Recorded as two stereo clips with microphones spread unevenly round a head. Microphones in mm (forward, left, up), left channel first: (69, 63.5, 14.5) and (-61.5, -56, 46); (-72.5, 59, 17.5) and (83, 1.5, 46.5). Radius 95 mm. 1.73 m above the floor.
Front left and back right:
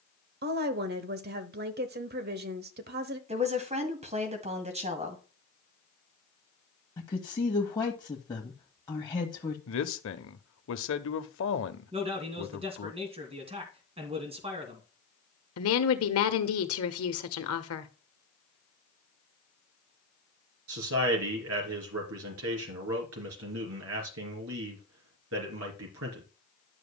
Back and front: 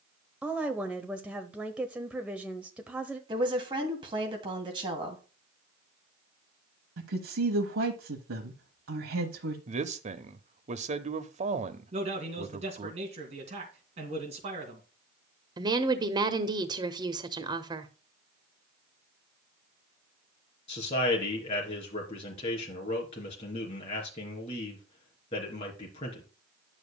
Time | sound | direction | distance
0.4 | a woman speaking | 105° right | 0.8 m
3.3 | a woman speaking | 85° right | 2.5 m
7.0 | a woman speaking | 25° right | 1.1 m
9.7 | a man speaking | 25° left | 1.0 m
11.9 | a man speaking | 80° right | 2.5 m
15.6 | a woman speaking | 40° left | 1.2 m
20.7 | a man speaking | 145° right | 3 m